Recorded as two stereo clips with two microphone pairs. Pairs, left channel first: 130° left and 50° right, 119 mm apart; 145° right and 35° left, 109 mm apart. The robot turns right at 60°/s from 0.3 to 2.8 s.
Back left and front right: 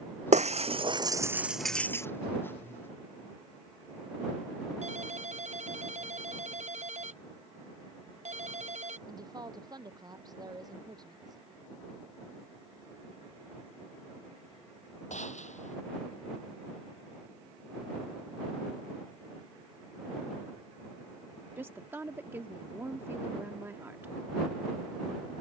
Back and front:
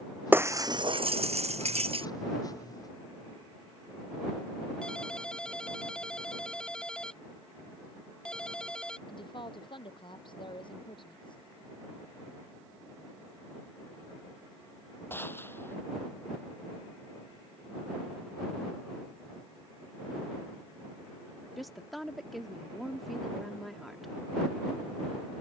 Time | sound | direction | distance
0.3 | breaking glass | 40° right | ?
4.8 | a ringtone | 65° right | ?
9.1 | a woman speaking | 105° right | ?
15.1 | a gunshot | 145° left | ?
21.6 | a woman speaking | 60° right | ?